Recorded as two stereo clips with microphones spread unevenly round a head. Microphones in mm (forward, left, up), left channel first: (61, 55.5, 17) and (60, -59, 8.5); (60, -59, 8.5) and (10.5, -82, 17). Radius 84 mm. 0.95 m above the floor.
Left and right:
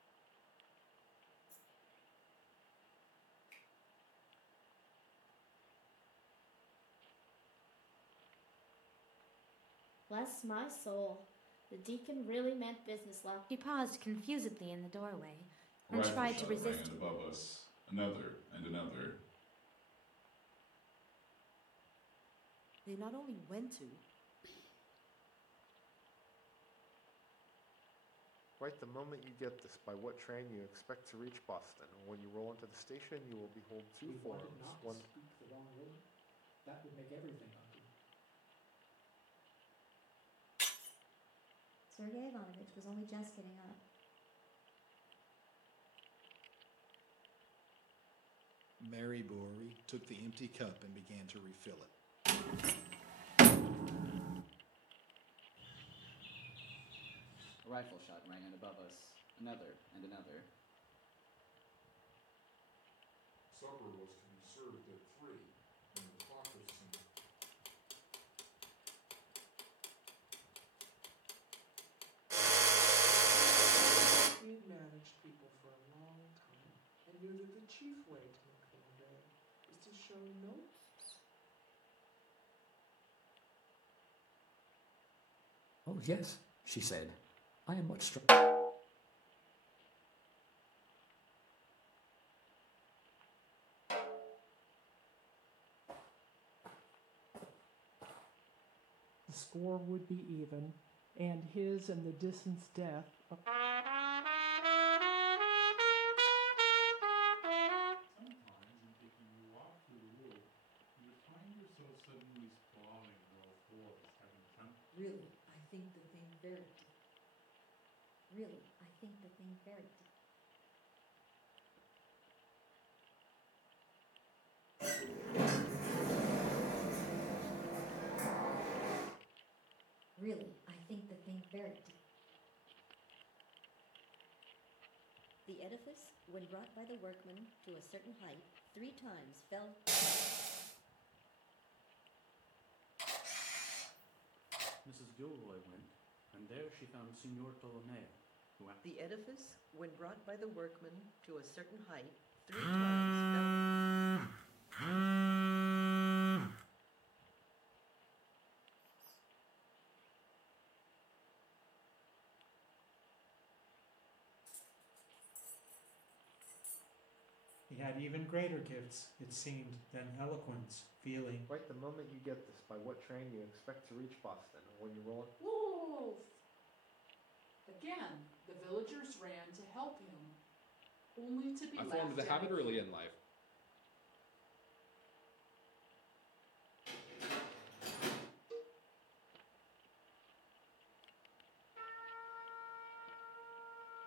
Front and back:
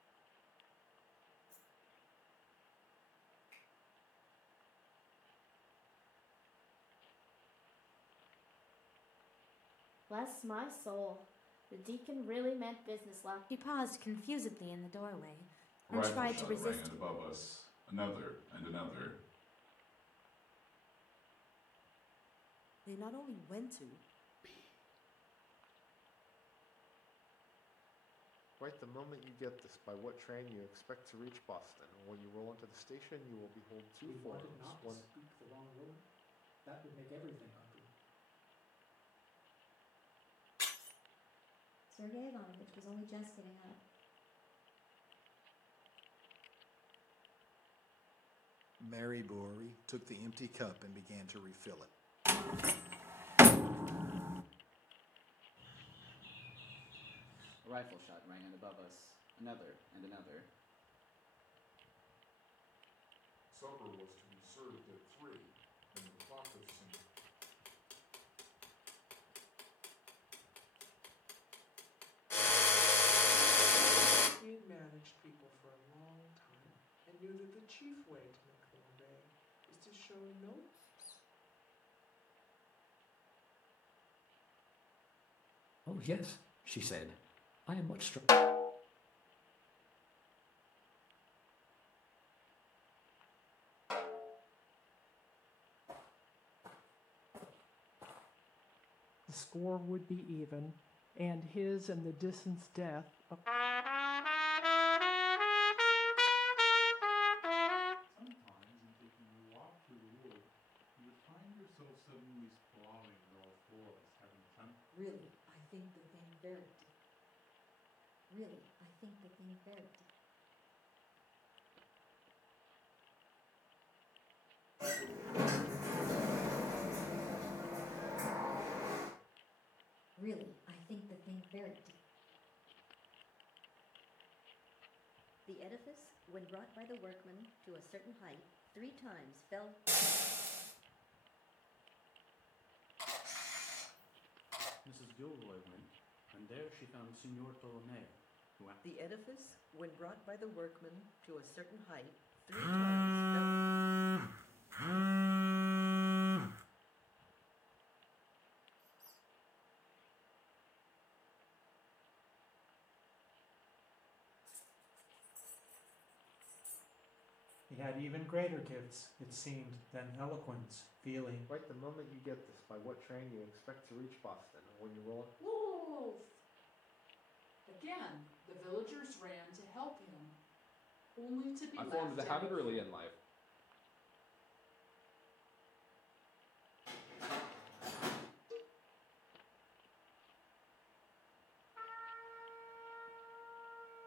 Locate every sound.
1.5 s a dropped coin: 95° left, 6.5 m
3.5 s a finger snap: 95° left, 3 m
10.1 s a woman speaking: 130° left, 0.9 m
13.5 s a woman speaking: 15° right, 1.1 m
15.9 s a man speaking: 70° left, 5.5 m
22.9 s a woman speaking: 15° right, 0.9 m
24.4 s whispering: 80° left, 0.7 m
28.6 s a man speaking: 20° left, 0.8 m
34.0 s a man speaking: 130° left, 2 m
40.6 s breaking glass: 85° left, 7 m
41.9 s a woman speaking: 25° left, 1.2 m
48.8 s a man speaking: 120° right, 0.6 m
52.2 s a door slam: 105° right, 0.7 m
55.6 s a bird: 100° left, 2 m
57.6 s a man speaking: 155° left, 0.9 m
63.5 s a man speaking: 130° left, 3 m
66.0 s ticking: 75° left, 1.0 m
72.3 s a drill: 25° right, 1.9 m
74.4 s a woman speaking: 30° right, 3 m
80.7 s a squeak: 10° left, 1.8 m
85.9 s a man speaking: 50° left, 0.8 m
88.3 s a snare drum: 15° left, 0.6 m
93.9 s a snare drum: 120° left, 1.5 m
95.9 s footsteps: 175° left, 2.5 m; by 98.3 s 145° left, 1.6 m
99.3 s a woman speaking: 55° right, 0.5 m
103.5 s a trumpet: 60° right, 0.8 m
108.1 s a man speaking: 75° left, 7 m
114.9 s a woman speaking: 120° left, 2 m
118.3 s a woman speaking: 170° left, 1.0 m
124.8 s a sliding door: 145° left, 2.5 m
130.2 s a woman speaking: 5° left, 3 m
135.5 s a woman speaking: 90° left, 0.8 m
139.9 s frying: straight behind, 1.0 m
143.0 s a camera shutter: 90° left, 6 m
144.8 s a man speaking: 20° right, 1.1 m
148.8 s a woman speaking: 15° right, 1.4 m
152.5 s a phone buzzing: 175° right, 0.6 m
158.8 s a squeak: 170° left, 2.5 m
164.5 s keys jangling: 95° left, 5 m
167.7 s a man speaking: 105° left, 1.5 m
171.5 s a man speaking: 15° right, 1.2 m
175.4 s a woman speaking: 20° left, 3 m
181.8 s a man speaking: 90° left, 0.7 m
186.9 s a door slam: 95° left, 4.5 m
188.5 s a cowbell: straight behind, 2.5 m
191.8 s a trumpet: 110° left, 3.5 m